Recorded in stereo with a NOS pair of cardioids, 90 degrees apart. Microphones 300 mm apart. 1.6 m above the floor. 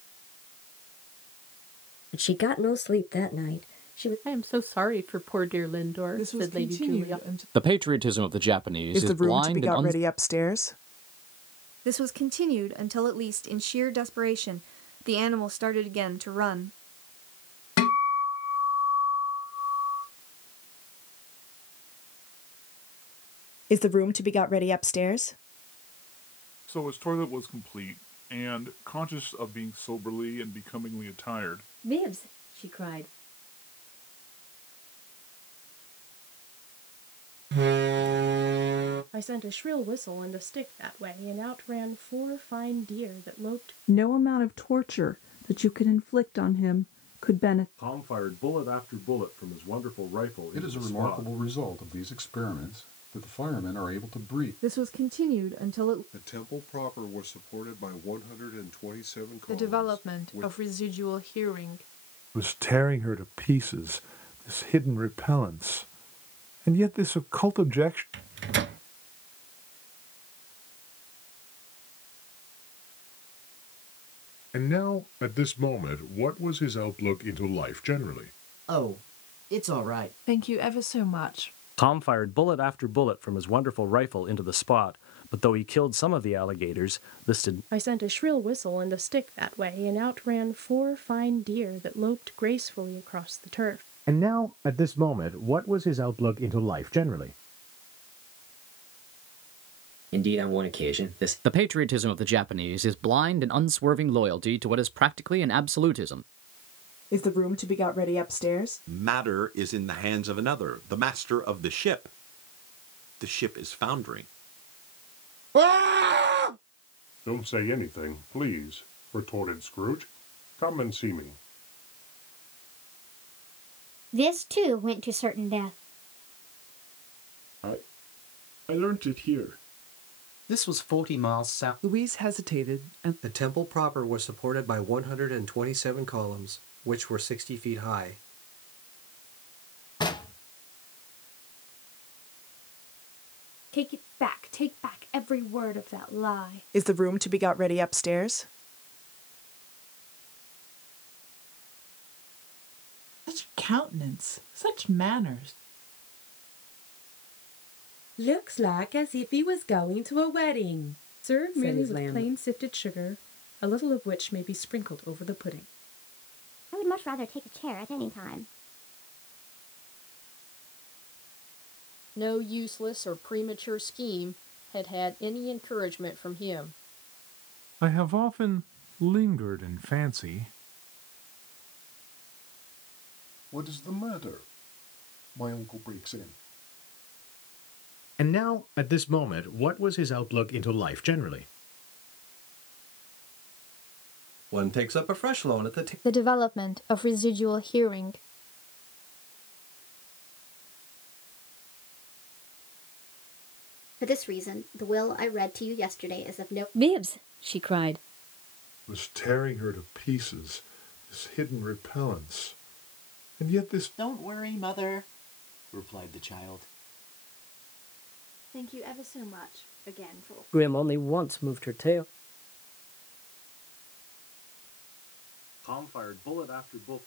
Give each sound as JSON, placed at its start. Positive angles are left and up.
{"t": 2.1, "sound": "a woman speaking", "azimuth_deg": 45, "distance_m": 1.2}
{"t": 4.2, "sound": "a woman speaking", "azimuth_deg": -5, "distance_m": 1.7}
{"t": 6.2, "sound": "a woman speaking", "azimuth_deg": -20, "distance_m": 2.5}
{"t": 7.5, "sound": "a man speaking", "azimuth_deg": -15, "distance_m": 0.5}
{"t": 8.9, "sound": "a woman speaking", "azimuth_deg": 10, "distance_m": 0.9}
{"t": 11.8, "sound": "a woman speaking", "azimuth_deg": -60, "distance_m": 1.1}
{"t": 17.8, "sound": "a guitar", "azimuth_deg": 65, "distance_m": 1.7}
{"t": 23.7, "sound": "a woman speaking", "azimuth_deg": 25, "distance_m": 0.7}
{"t": 26.7, "sound": "a man speaking", "azimuth_deg": 5, "distance_m": 1.7}
{"t": 31.8, "sound": "a woman speaking", "azimuth_deg": -10, "distance_m": 2.5}
{"t": 37.5, "sound": "a door slam", "azimuth_deg": -40, "distance_m": 1.3}
{"t": 39.1, "sound": "a woman speaking", "azimuth_deg": -40, "distance_m": 2.0}
{"t": 43.9, "sound": "a woman speaking", "azimuth_deg": 40, "distance_m": 0.6}
{"t": 47.8, "sound": "a man speaking", "azimuth_deg": 60, "distance_m": 2.0}
{"t": 50.5, "sound": "a man speaking", "azimuth_deg": 20, "distance_m": 3.5}
{"t": 54.6, "sound": "a woman speaking", "azimuth_deg": -50, "distance_m": 1.1}
{"t": 56.1, "sound": "a man speaking", "azimuth_deg": 35, "distance_m": 2.5}
{"t": 59.5, "sound": "a woman speaking", "azimuth_deg": 60, "distance_m": 1.1}
{"t": 62.4, "sound": "a man speaking", "azimuth_deg": -5, "distance_m": 1.1}
{"t": 68.1, "sound": "a microwave", "azimuth_deg": -40, "distance_m": 0.9}
{"t": 74.5, "sound": "a man speaking", "azimuth_deg": 40, "distance_m": 1.5}
{"t": 78.7, "sound": "a man speaking", "azimuth_deg": -60, "distance_m": 2.5}
{"t": 80.3, "sound": "a woman speaking", "azimuth_deg": 70, "distance_m": 1.2}
{"t": 81.8, "sound": "a man speaking", "azimuth_deg": 65, "distance_m": 0.6}
{"t": 87.7, "sound": "a woman speaking", "azimuth_deg": -35, "distance_m": 0.9}
{"t": 94.1, "sound": "a man speaking", "azimuth_deg": -10, "distance_m": 0.6}
{"t": 100.1, "sound": "a man speaking", "azimuth_deg": -40, "distance_m": 2.5}
{"t": 101.5, "sound": "a man speaking", "azimuth_deg": -45, "distance_m": 0.6}
{"t": 107.1, "sound": "a woman speaking", "azimuth_deg": 20, "distance_m": 2.0}
{"t": 108.9, "sound": "a man speaking", "azimuth_deg": -65, "distance_m": 1.2}
{"t": 115.5, "sound": "a scream", "azimuth_deg": -35, "distance_m": 1.8}
{"t": 117.3, "sound": "a man speaking", "azimuth_deg": 20, "distance_m": 2.5}
{"t": 124.1, "sound": "a woman speaking", "azimuth_deg": -20, "distance_m": 2.0}
{"t": 127.6, "sound": "a man speaking", "azimuth_deg": -55, "distance_m": 3.0}
{"t": 130.5, "sound": "a man speaking", "azimuth_deg": 70, "distance_m": 2.5}
{"t": 131.8, "sound": "a woman speaking", "azimuth_deg": -55, "distance_m": 1.1}
{"t": 133.2, "sound": "a man speaking", "azimuth_deg": -55, "distance_m": 1.8}
{"t": 140.0, "sound": "knocking", "azimuth_deg": 15, "distance_m": 1.5}
{"t": 143.7, "sound": "a woman speaking", "azimuth_deg": 70, "distance_m": 2.0}
{"t": 146.7, "sound": "a woman speaking", "azimuth_deg": 0, "distance_m": 0.9}
{"t": 153.3, "sound": "a woman speaking", "azimuth_deg": -50, "distance_m": 2.0}
{"t": 158.2, "sound": "a woman speaking", "azimuth_deg": 35, "distance_m": 2.0}
{"t": 161.2, "sound": "a woman speaking", "azimuth_deg": 40, "distance_m": 1.8}
{"t": 166.7, "sound": "a woman speaking", "azimuth_deg": 5, "distance_m": 1.2}
{"t": 172.2, "sound": "a woman speaking", "azimuth_deg": 15, "distance_m": 1.4}
{"t": 177.8, "sound": "a man speaking", "azimuth_deg": -55, "distance_m": 0.6}
{"t": 183.5, "sound": "a man speaking", "azimuth_deg": 15, "distance_m": 3.5}
{"t": 188.2, "sound": "a man speaking", "azimuth_deg": 55, "distance_m": 1.2}
{"t": 194.5, "sound": "a man speaking", "azimuth_deg": -55, "distance_m": 2.5}
{"t": 196.1, "sound": "a woman speaking", "azimuth_deg": 15, "distance_m": 1.0}
{"t": 204.0, "sound": "a woman speaking", "azimuth_deg": 30, "distance_m": 3.0}
{"t": 206.8, "sound": "a woman speaking", "azimuth_deg": -20, "distance_m": 0.8}
{"t": 208.9, "sound": "a man speaking", "azimuth_deg": 50, "distance_m": 3.0}
{"t": 214.0, "sound": "a man speaking", "azimuth_deg": 15, "distance_m": 4.0}
{"t": 218.5, "sound": "a woman speaking", "azimuth_deg": 10, "distance_m": 4.0}
{"t": 220.5, "sound": "a man speaking", "azimuth_deg": 10, "distance_m": 1.1}
{"t": 225.6, "sound": "a man speaking", "azimuth_deg": 60, "distance_m": 3.0}